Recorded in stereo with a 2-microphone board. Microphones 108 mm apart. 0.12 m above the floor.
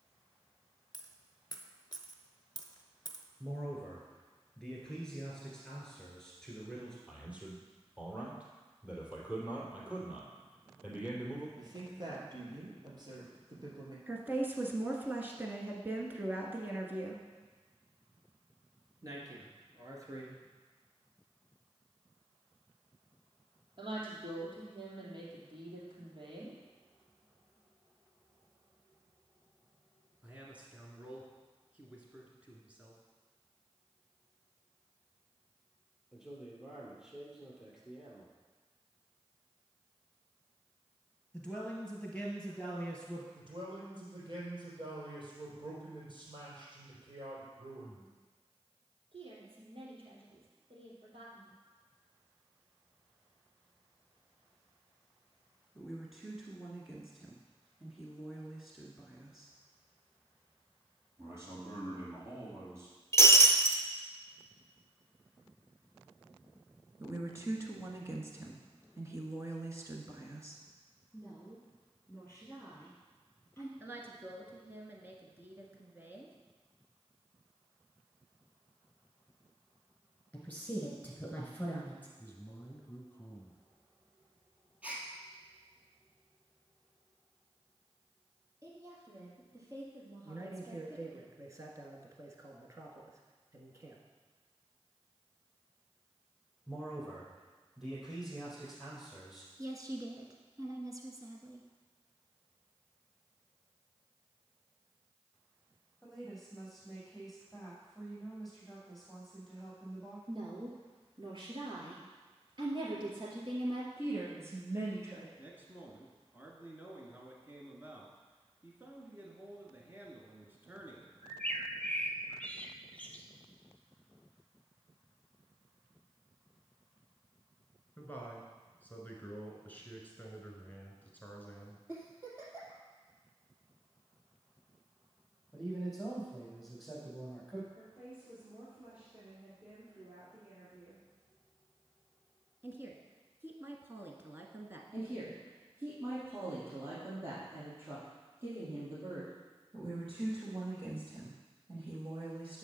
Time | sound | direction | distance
0.9 | a dropped coin | 40° left (ahead or behind) | 0.8 m
3.4 | a man speaking | 5° left (ahead or behind) | 1.8 m
7.1 | a man speaking | 10° right (ahead or behind) | 2.5 m
11.6 | a woman speaking | 40° right (ahead or behind) | 3 m
14.1 | a woman speaking | 20° right (ahead or behind) | 1.3 m
19.0 | a man speaking | 35° right (ahead or behind) | 1.9 m
23.8 | a woman speaking | 50° right (ahead or behind) | 3.5 m
30.2 | a man speaking | 10° right (ahead or behind) | 1.8 m
36.1 | a man speaking | 5° right (ahead or behind) | 2.5 m
41.3 | a man speaking | 10° left (ahead or behind) | 2 m
43.4 | a man speaking | 50° right (ahead or behind) | 4 m
49.1 | a woman speaking | 55° right (ahead or behind) | 3 m
55.8 | a woman speaking | centre (ahead or behind) | 1.2 m
61.2 | a man speaking | 25° right (ahead or behind) | 3.5 m
63.1 | breaking glass | 30° left (ahead or behind) | 0.9 m
67.0 | a woman speaking | 30° right (ahead or behind) | 1.3 m
71.1 | a woman speaking | 15° left (ahead or behind) | 3 m
73.8 | a woman speaking | 20° right (ahead or behind) | 1.4 m
80.3 | a woman speaking | 15° left (ahead or behind) | 1.4 m
82.2 | a man speaking | 20° left (ahead or behind) | 1.5 m
84.8 | a gasp | 15° right (ahead or behind) | 1.6 m
88.6 | a woman speaking | 30° right (ahead or behind) | 3 m
90.2 | a man speaking | 30° right (ahead or behind) | 1.5 m
96.7 | a man speaking | 5° right (ahead or behind) | 4.5 m
99.6 | a woman speaking | 35° right (ahead or behind) | 1.3 m
106.0 | a woman speaking | centre (ahead or behind) | 4 m
110.3 | a woman speaking | 50° right (ahead or behind) | 2.5 m
114.0 | a woman speaking | 25° right (ahead or behind) | 2.5 m
115.4 | a man speaking | 20° right (ahead or behind) | 1.6 m
121.2 | a bird | 15° left (ahead or behind) | 0.7 m
128.0 | a man speaking | 15° left (ahead or behind) | 1.4 m
131.9 | a giggle | 20° right (ahead or behind) | 2.5 m
135.5 | a man speaking | 5° left (ahead or behind) | 4 m
137.7 | a woman speaking | 10° right (ahead or behind) | 3.5 m
142.6 | a woman speaking | 20° right (ahead or behind) | 1.1 m
144.9 | a woman speaking | 25° right (ahead or behind) | 3 m
149.7 | a woman speaking | 45° right (ahead or behind) | 3.5 m